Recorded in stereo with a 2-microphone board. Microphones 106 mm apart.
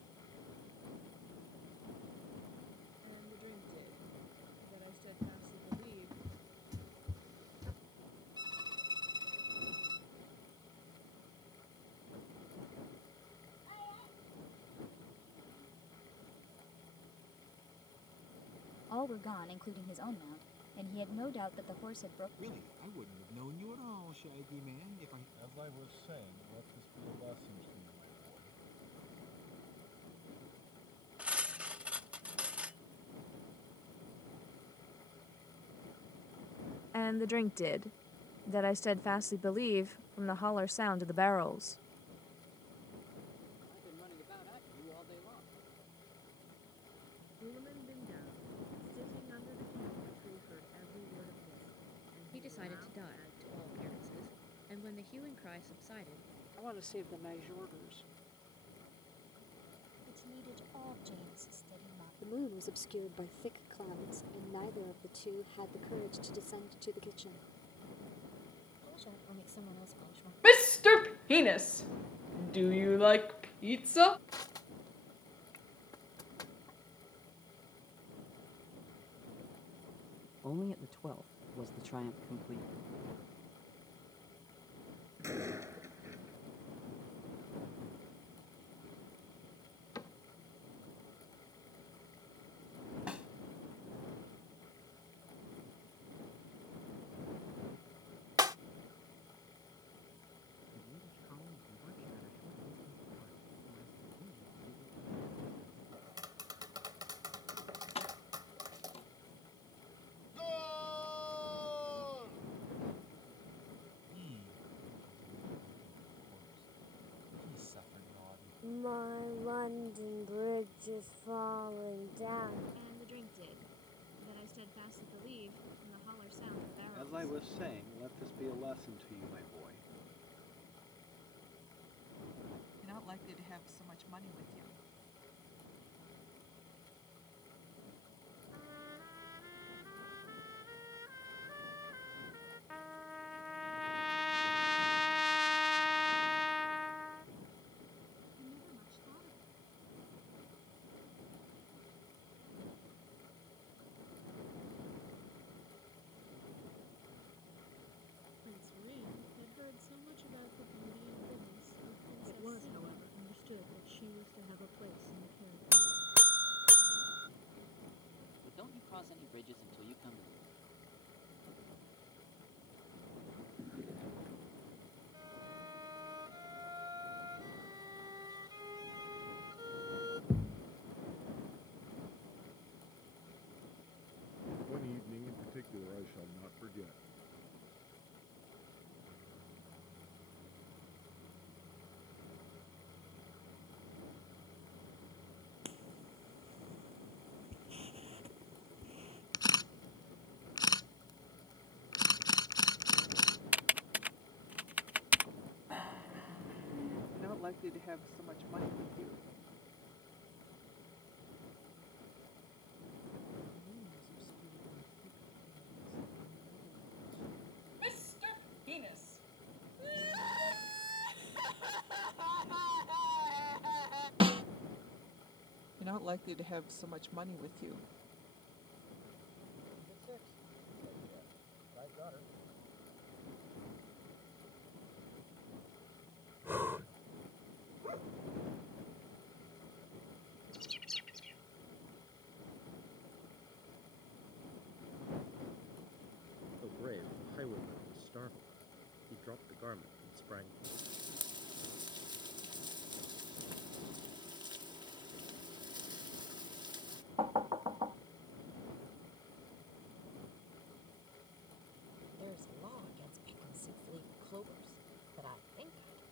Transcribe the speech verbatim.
And the drink did, but I steadfastly believe all were gone, including his own mount, and he had no doubt that the horse had broken. Really, I wouldn't have known you at all, Shaggy Man, if I... As I was saying, let this be a lesson to you, my boy. And the drink did, that I steadfastly believe from the holler sound of the barrels. I've been running about at you all day long. Hulaman bin Dab, sitting under the camel tree, heard every word of this. And he decided to die, to all appearances, and when the hue and cry subsided, I want to save the majordours. Which needed all Jane's steady mind. The moon was obscured by thick clouds, and neither of the two had the courage to descend to the kitchen. Polish or make someone else polish one. Mister Penis! Do you like pizza? Only at the twelfth was the triumph complete. My London Bridge is falling down. And the drink did, that I steadfastly believe from the holler sound of barrels. As I was saying, let this be a lesson to you, my boy. You're not likely to have so much money with you. That she was to have a place in the carriage. But don't you cross any bridges until you come to the One evening in particular I shall not forget. Likely to have so much money with you. Mister Penis! You're not likely to have so much money with you. I got her. The highwayman was startled. He dropped the garment and sprang. There's a law against picking six-leaf clovers, but I think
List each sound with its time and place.
3.0 s a woman speaking: 60° right (ahead or behind); by 6.2 s 55° right (ahead or behind)
5.2 s a cupboard door: 35° right (ahead or behind)
8.4 s a violin: 45° right (ahead or behind)
13.7 s a child speaking: 80° left
18.9 s a woman speaking: 50° left (ahead or behind)
22.4 s a man speaking: 85° right
25.4 s a man speaking: 65° right (ahead or behind)
31.2 s cutlery clinking: 10° right (ahead or behind)
36.9 s a woman speaking: 25° left (ahead or behind)
43.7 s a man speaking: 55° left (ahead or behind)
47.4 s a woman speaking: 20° right (ahead or behind)
52.3 s a woman speaking: centre (ahead or behind)
56.6 s a woman speaking: 10° left (ahead or behind)
60.1 s a woman speaking: 70° right (ahead or behind)
62.2 s a woman speaking: 65° left (ahead or behind)
68.8 s a woman speaking: 80° left
70.4 s a shout: 10° left (ahead or behind)
74.3 s crushing: 35° left (ahead or behind)
80.4 s a man speaking: 5° left (ahead or behind)
85.2 s a door slam: 25° right (ahead or behind)
90.0 s a cupboard door: 35° left (ahead or behind)
93.1 s a snare drum: 10° right (ahead or behind)
98.4 s breaking glass: 35° right (ahead or behind)
100.7 s a man speaking: 10° left (ahead or behind)
105.9 s tapping: 40° right (ahead or behind)
108.0 s keys jangling: 75° left (ahead or behind)
110.3 s a shout: 10° left (ahead or behind)
114.1 s a man speaking: 65° right (ahead or behind)
118.6 s singing: 50° right (ahead or behind)
122.8 s a woman speaking: 75° right (ahead or behind)
126.9 s a man speaking: 10° right (ahead or behind)
132.8 s a woman speaking: 5° right (ahead or behind)
138.5 s a trumpet: 30° right (ahead or behind)
142.7 s a trumpet: centre (ahead or behind)
148.4 s a woman speaking: 45° right (ahead or behind)
158.4 s a woman speaking: 65° right (ahead or behind)
162.3 s a woman speaking: 75° right (ahead or behind)
165.7 s a buzzer: 20° right (ahead or behind)
168.5 s a man speaking: 70° left (ahead or behind)
173.6 s a drawer: 10° right (ahead or behind)
175.1 s a violin: 40° right (ahead or behind)
180.3 s a thud: 15° right (ahead or behind)
184.7 s a man speaking: 10° right (ahead or behind)
189.1 s a microwave: 40° right (ahead or behind)
195.7 s writing: 70° right (ahead or behind)
199.3 s a camera shutter: 40° left (ahead or behind)
203.5 s typing on a keyboard: 15° right (ahead or behind)
205.7 s a bicycle bell: 15° right (ahead or behind)
207.2 s a woman speaking: 15° right (ahead or behind)
213.5 s a woman speaking: 50° left (ahead or behind)
217.8 s a shout: 70° right (ahead or behind)
219.8 s crying: 50° right (ahead or behind)
224.2 s a snare drum: 55° right (ahead or behind)
225.8 s a woman speaking: 55° right (ahead or behind)
229.8 s a man speaking: 45° right (ahead or behind)
236.4 s breathing: 20° right (ahead or behind)
237.8 s a dog barking: 85° right
240.5 s a bird: 5° left (ahead or behind)
246.6 s a man speaking: 40° right (ahead or behind)
250.6 s frying: 45° right (ahead or behind)
257.2 s knocking: 65° right (ahead or behind)
262.2 s a woman speaking: 60° right (ahead or behind)